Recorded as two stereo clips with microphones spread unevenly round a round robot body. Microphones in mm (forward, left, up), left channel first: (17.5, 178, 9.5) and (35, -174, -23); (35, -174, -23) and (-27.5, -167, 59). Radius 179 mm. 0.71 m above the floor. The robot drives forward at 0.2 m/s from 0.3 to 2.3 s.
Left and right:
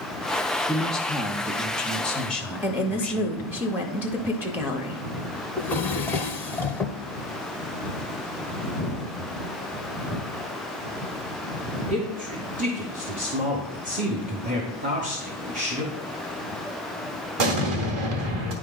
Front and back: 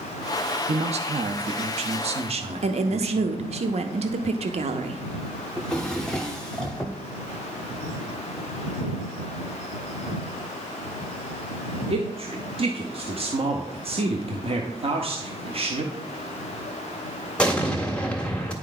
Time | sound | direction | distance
0.7 | a man speaking | 175° right | 0.7 m
2.6 | a woman speaking | 160° right | 0.7 m
5.6 | a drawer | 170° left | 0.5 m
11.9 | a man speaking | 140° right | 1.0 m
17.4 | an explosion | 80° right | 1.7 m